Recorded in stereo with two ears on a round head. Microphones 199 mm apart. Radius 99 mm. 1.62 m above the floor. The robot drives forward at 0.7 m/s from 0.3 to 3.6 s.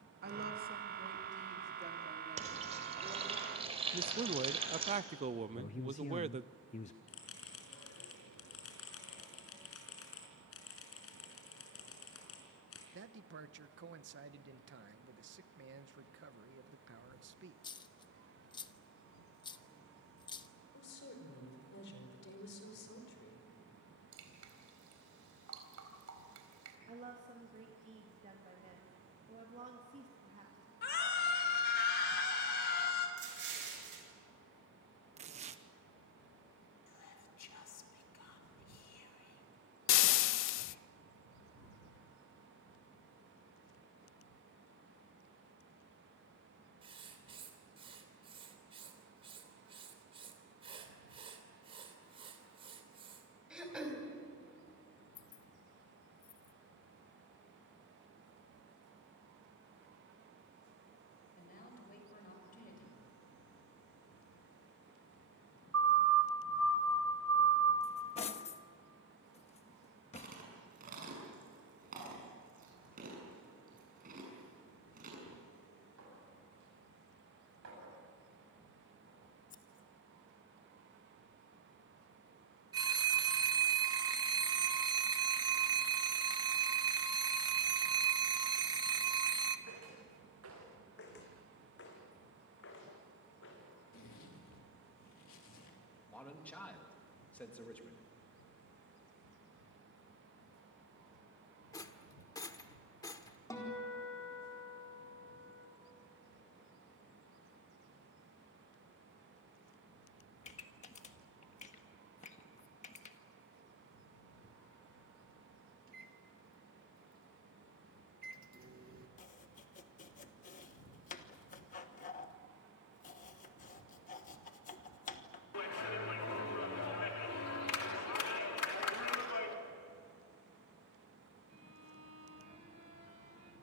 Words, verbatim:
I love some great deeds done by men. Miss Winwood, a practical woman, well, was, was aware that he was. That departure coincided in time with the sick man's recovery of the power of speech. Oh, certainly, the pleasure of the day was so sultry. I love some great deeds done by men who have long ceased, perhaps. You have just begun hearing. Modern child, said Sir Richmond.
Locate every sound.
0.2 s a woman speaking: 45° right (ahead or behind), 2.5 m; by 3.4 s 25° right (ahead or behind), 4.5 m
2.4 s frying: 35° right (ahead or behind), 3.5 m; by 4.9 s 25° right (ahead or behind), 4 m
3.9 s a man speaking: 30° right (ahead or behind), 0.6 m
5.5 s a man speaking: 35° left (ahead or behind), 0.6 m
7.1 s a bell: 70° left (ahead or behind), 5.5 m
12.9 s a man speaking: 55° right (ahead or behind), 0.9 m
17.6 s a dropped coin: 20° left (ahead or behind), 0.9 m
20.7 s a woman speaking: 55° left (ahead or behind), 5 m
24.1 s dripping: 75° right (ahead or behind), 4 m
26.9 s a woman speaking: 35° right (ahead or behind), 2.5 m
30.8 s a scream: 50° left (ahead or behind), 5.5 m
33.2 s an explosion: 60° right (ahead or behind), 10 m
35.2 s tearing paper: 30° right (ahead or behind), 1.3 m
36.9 s whispering: 80° left, 3 m
39.9 s frying: 60° left (ahead or behind), 0.5 m
46.8 s writing: 25° right (ahead or behind), 3.5 m
53.5 s throat clearing: 5° right (ahead or behind), 5 m
55.1 s keys jangling: 70° left (ahead or behind), 1.7 m
61.4 s a woman speaking: 40° left (ahead or behind), 6 m
65.7 s a siren: 70° right (ahead or behind), 3.5 m; by 67.7 s 65° right (ahead or behind), 5 m
67.8 s cutlery clinking: 30° left (ahead or behind), 1.1 m
70.2 s chewing: 40° right (ahead or behind), 7 m
76.0 s a clink: 65° right (ahead or behind), 9 m
79.5 s scissors: 40° left (ahead or behind), 1.9 m
82.7 s a phone ringing: 20° right (ahead or behind), 1.3 m
89.7 s footsteps: 75° right (ahead or behind), 8.5 m; by 90.7 s 70° right (ahead or behind), 10 m
91.0 s footsteps: 50° left (ahead or behind), 4 m; by 93.8 s 60° left (ahead or behind), 6 m
93.9 s a zipper: 65° left (ahead or behind), 3.5 m
96.1 s a man speaking: 5° left (ahead or behind), 3 m
101.7 s a rattle: 15° left (ahead or behind), 1.3 m
103.5 s a guitar: 15° left (ahead or behind), 4 m
110.4 s a pop: 35° left (ahead or behind), 1.7 m
115.9 s a microwave: 40° right (ahead or behind), 1.7 m
119.2 s chopping: 35° left (ahead or behind), 1.3 m
125.5 s a clap: 80° left, 3.5 m
131.5 s a violin: 30° right (ahead or behind), 6.5 m